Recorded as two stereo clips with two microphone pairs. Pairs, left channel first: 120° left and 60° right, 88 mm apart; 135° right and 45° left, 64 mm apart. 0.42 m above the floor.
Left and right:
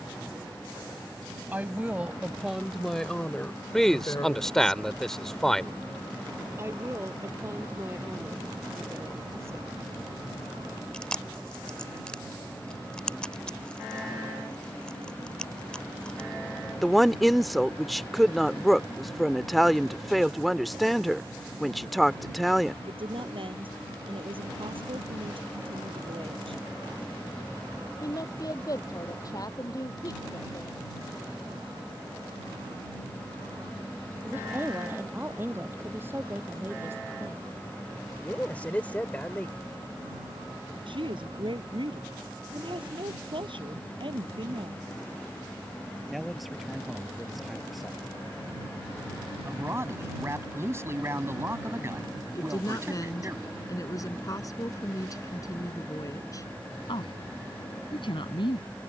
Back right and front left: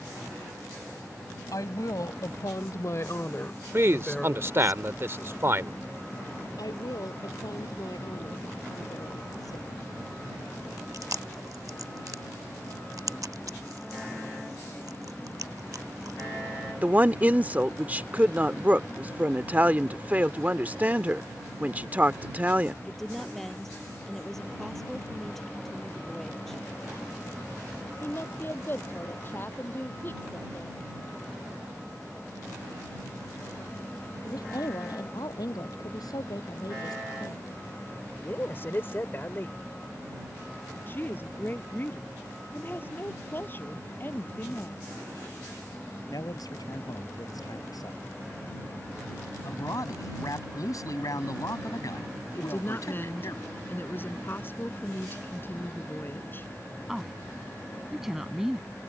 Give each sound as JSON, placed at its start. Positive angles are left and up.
{"t": 1.5, "sound": "a woman speaking", "azimuth_deg": -125}
{"t": 3.7, "sound": "a man speaking", "azimuth_deg": 40}
{"t": 6.6, "sound": "a woman speaking", "azimuth_deg": -120}
{"t": 10.9, "sound": "chewing", "azimuth_deg": 45}
{"t": 16.8, "sound": "a woman speaking", "azimuth_deg": 35}
{"t": 22.9, "sound": "a woman speaking", "azimuth_deg": -50}
{"t": 28.0, "sound": "a woman speaking", "azimuth_deg": 170}
{"t": 34.2, "sound": "a woman speaking", "azimuth_deg": -125}
{"t": 38.2, "sound": "a man speaking", "azimuth_deg": -175}
{"t": 40.9, "sound": "a woman speaking", "azimuth_deg": -80}
{"t": 46.1, "sound": "a man speaking", "azimuth_deg": -150}
{"t": 49.5, "sound": "a man speaking", "azimuth_deg": -115}
{"t": 52.4, "sound": "a woman speaking", "azimuth_deg": 170}
{"t": 56.9, "sound": "a woman speaking", "azimuth_deg": 130}